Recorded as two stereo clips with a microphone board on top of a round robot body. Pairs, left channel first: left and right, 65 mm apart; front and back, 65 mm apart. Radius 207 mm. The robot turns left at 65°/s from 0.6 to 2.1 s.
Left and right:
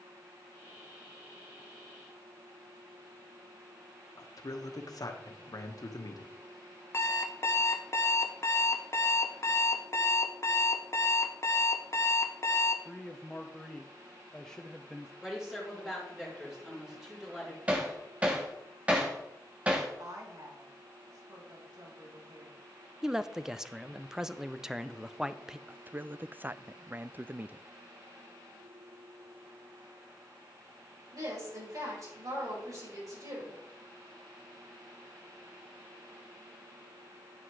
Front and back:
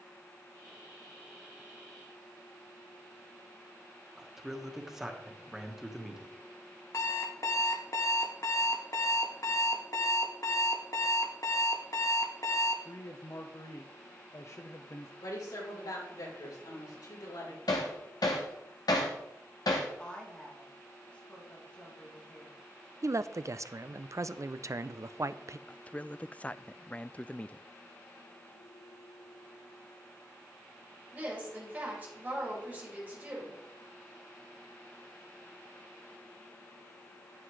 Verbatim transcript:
A thrill of excitement ran through the meeting. Three of Marguerite. I should have been... Ready, circle the back projectors. I'm almost too delighted. I have, spoke up Jump over here. He left the guest room and presently returned with a white pig. A thrill of excitement ran through the meeting. This, in fact, Varro proceeded to do.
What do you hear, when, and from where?
4.2 s a man speaking: 95° left, 1.5 m
6.9 s an alarm clock: 40° left, 0.9 m
12.8 s a man speaking: 15° left, 1.0 m
15.2 s a woman speaking: 5° right, 5 m
17.7 s hammering: 20° right, 0.7 m
20.0 s a woman speaking: 70° right, 3 m
23.0 s a man speaking: 170° right, 0.7 m
25.7 s a man speaking: 55° right, 0.6 m
31.1 s a woman speaking: 115° right, 5 m